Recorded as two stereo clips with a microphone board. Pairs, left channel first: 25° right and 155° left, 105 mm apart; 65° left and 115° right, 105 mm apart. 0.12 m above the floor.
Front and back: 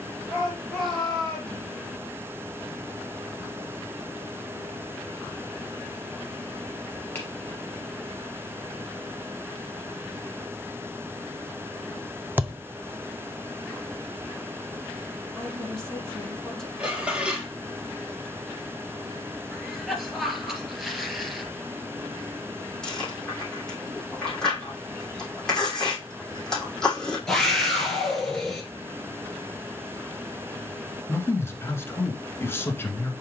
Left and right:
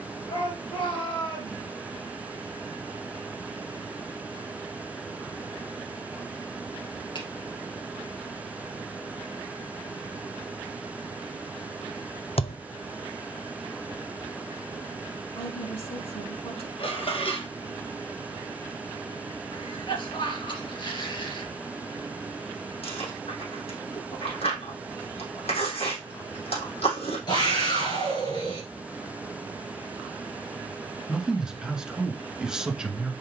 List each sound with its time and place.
0.3 s a shout: 70° left, 3 m; by 1.6 s 55° left, 3.5 m
7.2 s a finger snap: 45° left, 2.5 m
12.4 s a thud: 85° left, 0.7 m
15.3 s a woman speaking: 60° left, 3 m
16.8 s dishes clattering: 80° left, 1.9 m
19.5 s a cough: 70° left, 2.5 m
22.8 s chewing: 60° left, 3.5 m
27.3 s a scream: 60° left, 2.0 m
31.1 s a man speaking: 40° right, 1.1 m